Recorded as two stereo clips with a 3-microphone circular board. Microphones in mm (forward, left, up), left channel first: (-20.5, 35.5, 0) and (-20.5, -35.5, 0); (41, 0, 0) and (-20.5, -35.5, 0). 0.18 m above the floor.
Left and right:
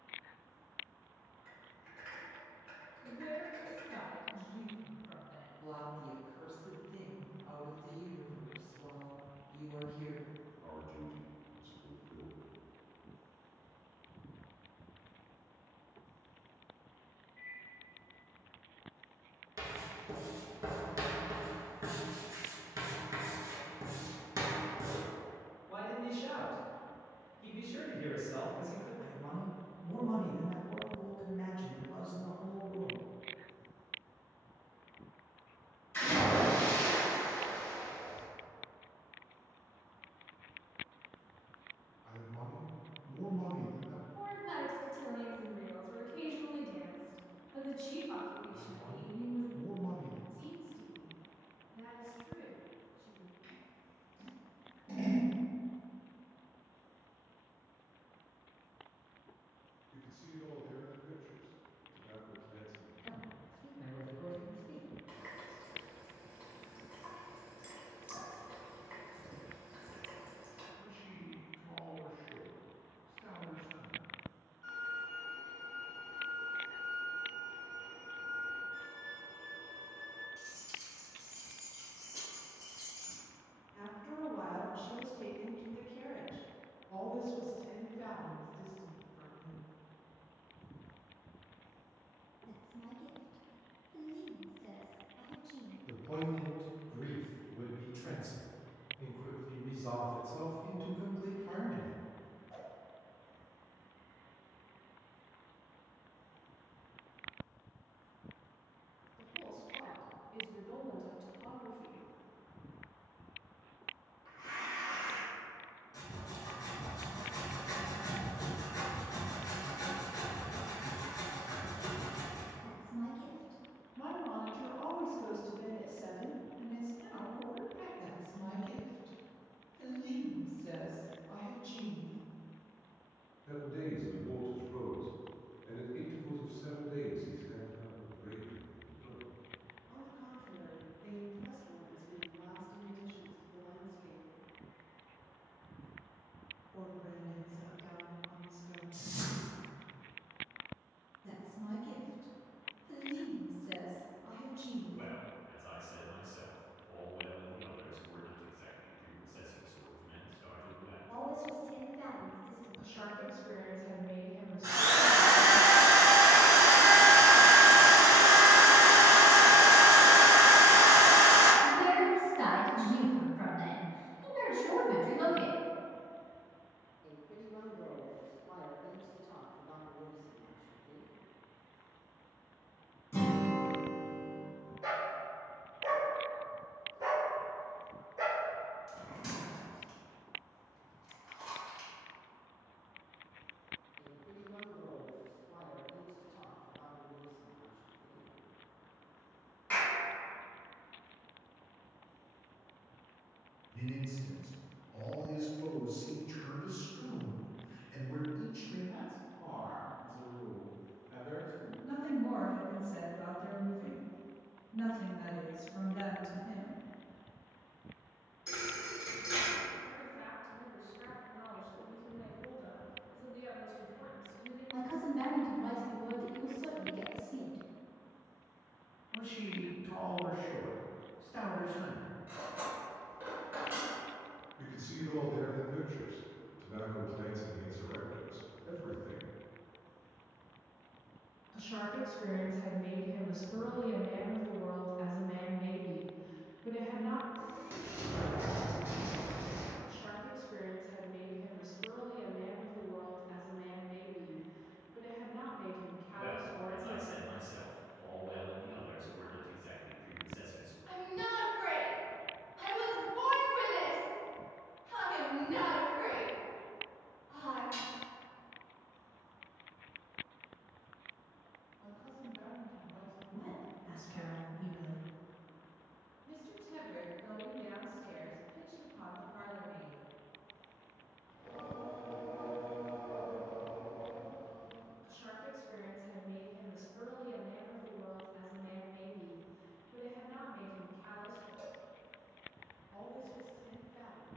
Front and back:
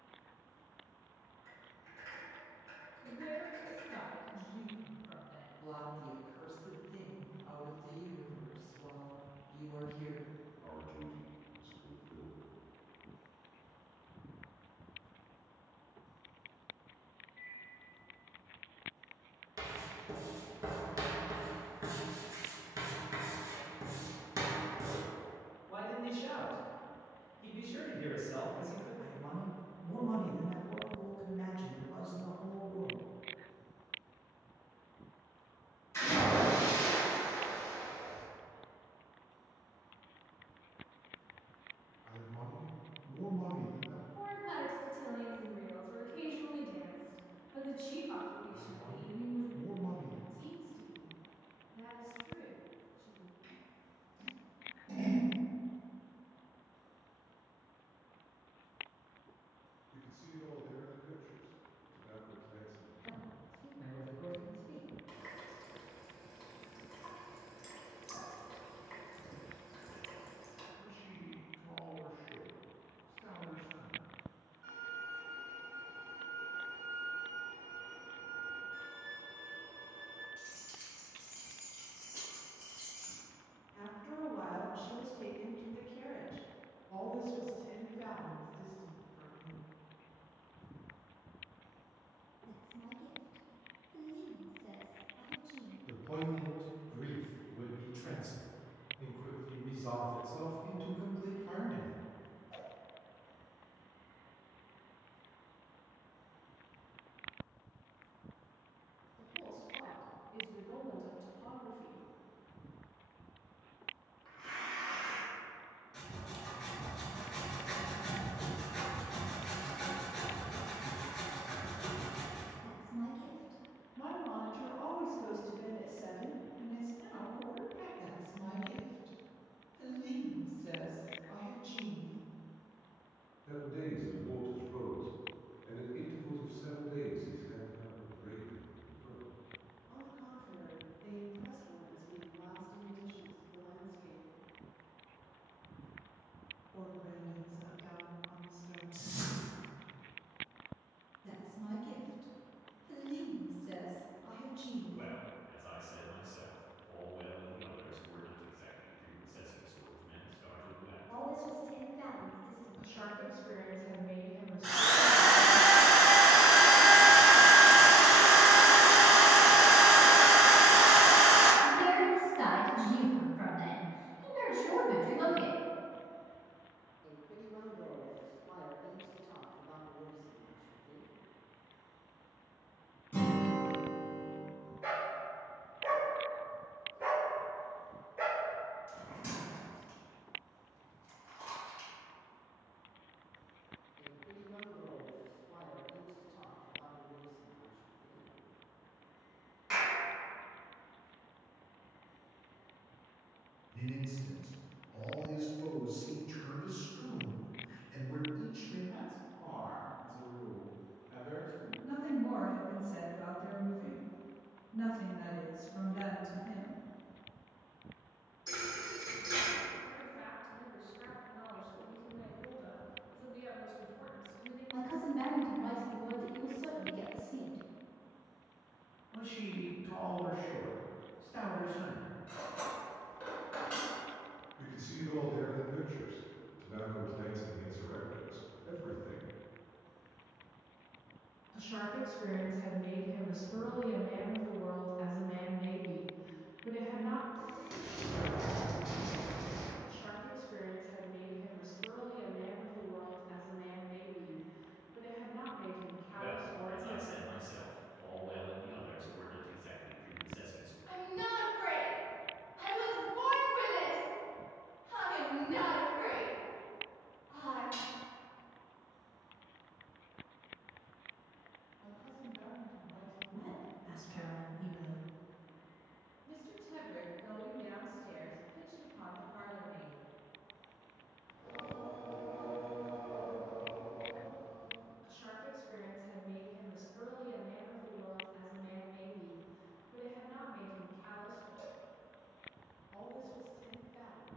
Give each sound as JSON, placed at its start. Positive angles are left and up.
{"t": 1.4, "sound": "typing on a keyboard", "azimuth_deg": -160, "distance_m": 1.6}
{"t": 3.0, "sound": "a woman speaking", "azimuth_deg": 130, "distance_m": 1.6}
{"t": 5.6, "sound": "a woman speaking", "azimuth_deg": -50, "distance_m": 1.4}
{"t": 10.6, "sound": "a man speaking", "azimuth_deg": -85, "distance_m": 1.3}
{"t": 17.4, "sound": "a microwave", "azimuth_deg": 155, "distance_m": 1.1}
{"t": 19.6, "sound": "writing", "azimuth_deg": -120, "distance_m": 0.8}
{"t": 25.7, "sound": "a man speaking", "azimuth_deg": 25, "distance_m": 1.9}
{"t": 29.0, "sound": "a man speaking", "azimuth_deg": 135, "distance_m": 1.0}
{"t": 35.9, "sound": "a splash", "azimuth_deg": 50, "distance_m": 1.7}
{"t": 42.0, "sound": "a man speaking", "azimuth_deg": 165, "distance_m": 1.2}
{"t": 44.1, "sound": "a woman speaking", "azimuth_deg": 45, "distance_m": 1.2}
{"t": 48.5, "sound": "a man speaking", "azimuth_deg": 135, "distance_m": 1.2}
{"t": 50.3, "sound": "a woman speaking", "azimuth_deg": -135, "distance_m": 1.9}
{"t": 53.4, "sound": "scissors", "azimuth_deg": -155, "distance_m": 1.8}
{"t": 59.9, "sound": "a man speaking", "azimuth_deg": 170, "distance_m": 1.5}
{"t": 63.0, "sound": "a man speaking", "azimuth_deg": 85, "distance_m": 1.1}
{"t": 65.1, "sound": "a running tap", "azimuth_deg": -60, "distance_m": 0.7}
{"t": 70.8, "sound": "a man speaking", "azimuth_deg": -155, "distance_m": 1.4}
{"t": 74.6, "sound": "a violin", "azimuth_deg": 115, "distance_m": 1.5}
{"t": 78.7, "sound": "a violin", "azimuth_deg": -95, "distance_m": 1.9}
{"t": 80.4, "sound": "keys jangling", "azimuth_deg": -95, "distance_m": 1.6}
{"t": 83.7, "sound": "a woman speaking", "azimuth_deg": 65, "distance_m": 1.1}
{"t": 86.9, "sound": "a woman speaking", "azimuth_deg": 60, "distance_m": 1.8}
{"t": 92.5, "sound": "a woman speaking", "azimuth_deg": 170, "distance_m": 1.2}
{"t": 95.8, "sound": "a man speaking", "azimuth_deg": 80, "distance_m": 1.4}
{"t": 102.5, "sound": "a whoosh", "azimuth_deg": 120, "distance_m": 1.5}
{"t": 109.2, "sound": "a woman speaking", "azimuth_deg": -165, "distance_m": 1.4}
{"t": 114.2, "sound": "tearing paper", "azimuth_deg": 110, "distance_m": 0.8}
{"t": 115.9, "sound": "sawing", "azimuth_deg": 110, "distance_m": 0.7}
{"t": 122.6, "sound": "a woman speaking", "azimuth_deg": 145, "distance_m": 1.5}
{"t": 124.0, "sound": "a woman speaking", "azimuth_deg": 35, "distance_m": 2.0}
{"t": 128.0, "sound": "a woman speaking", "azimuth_deg": 150, "distance_m": 1.8}
{"t": 133.5, "sound": "a man speaking", "azimuth_deg": 80, "distance_m": 1.7}
{"t": 139.9, "sound": "a woman speaking", "azimuth_deg": -120, "distance_m": 1.5}
{"t": 146.7, "sound": "a woman speaking", "azimuth_deg": -90, "distance_m": 1.4}
{"t": 148.9, "sound": "a whoosh", "azimuth_deg": 160, "distance_m": 1.6}
{"t": 151.2, "sound": "a woman speaking", "azimuth_deg": -75, "distance_m": 1.8}
{"t": 154.9, "sound": "a man speaking", "azimuth_deg": 125, "distance_m": 1.8}
{"t": 161.1, "sound": "a woman speaking", "azimuth_deg": 135, "distance_m": 1.9}
{"t": 162.8, "sound": "a woman speaking", "azimuth_deg": 155, "distance_m": 1.5}
{"t": 164.6, "sound": "a drill", "azimuth_deg": -65, "distance_m": 0.8}
{"t": 171.6, "sound": "a woman speaking", "azimuth_deg": 130, "distance_m": 1.4}
{"t": 177.0, "sound": "a man speaking", "azimuth_deg": 90, "distance_m": 1.1}
{"t": 183.1, "sound": "a guitar", "azimuth_deg": 70, "distance_m": 0.7}
{"t": 184.8, "sound": "a dog barking", "azimuth_deg": -90, "distance_m": 1.0}
{"t": 188.9, "sound": "a bell", "azimuth_deg": -170, "distance_m": 1.8}
{"t": 194.0, "sound": "a man speaking", "azimuth_deg": 110, "distance_m": 1.1}
{"t": 199.7, "sound": "a clap", "azimuth_deg": 130, "distance_m": 1.2}
{"t": 203.7, "sound": "a man speaking", "azimuth_deg": 120, "distance_m": 2.0}
{"t": 208.9, "sound": "a man speaking", "azimuth_deg": -125, "distance_m": 1.7}
{"t": 211.8, "sound": "a woman speaking", "azimuth_deg": 155, "distance_m": 1.6}
{"t": 218.5, "sound": "a thud", "azimuth_deg": -165, "distance_m": 1.4}
{"t": 219.8, "sound": "a woman speaking", "azimuth_deg": -80, "distance_m": 1.9}
{"t": 224.7, "sound": "a woman speaking", "azimuth_deg": -20, "distance_m": 1.1}
{"t": 229.1, "sound": "a man speaking", "azimuth_deg": 75, "distance_m": 1.7}
{"t": 232.3, "sound": "cutlery clinking", "azimuth_deg": -40, "distance_m": 1.1}
{"t": 234.6, "sound": "a man speaking", "azimuth_deg": -120, "distance_m": 1.5}
{"t": 241.5, "sound": "a woman speaking", "azimuth_deg": 155, "distance_m": 1.2}
{"t": 247.3, "sound": "an explosion", "azimuth_deg": -70, "distance_m": 1.0}
{"t": 249.8, "sound": "a woman speaking", "azimuth_deg": -20, "distance_m": 1.0}
{"t": 256.2, "sound": "a man speaking", "azimuth_deg": -85, "distance_m": 1.9}
{"t": 260.9, "sound": "a shout", "azimuth_deg": 0, "distance_m": 1.4}
{"t": 267.7, "sound": "dishes clattering", "azimuth_deg": 75, "distance_m": 1.2}
{"t": 271.8, "sound": "a woman speaking", "azimuth_deg": -120, "distance_m": 1.7}
{"t": 273.3, "sound": "a woman speaking", "azimuth_deg": 130, "distance_m": 1.1}
{"t": 276.2, "sound": "a woman speaking", "azimuth_deg": -140, "distance_m": 1.5}
{"t": 281.3, "sound": "singing", "azimuth_deg": 125, "distance_m": 1.6}
{"t": 285.0, "sound": "a woman speaking", "azimuth_deg": -85, "distance_m": 1.8}
{"t": 291.6, "sound": "a cowbell", "azimuth_deg": -160, "distance_m": 1.5}
{"t": 292.9, "sound": "a woman speaking", "azimuth_deg": 100, "distance_m": 1.3}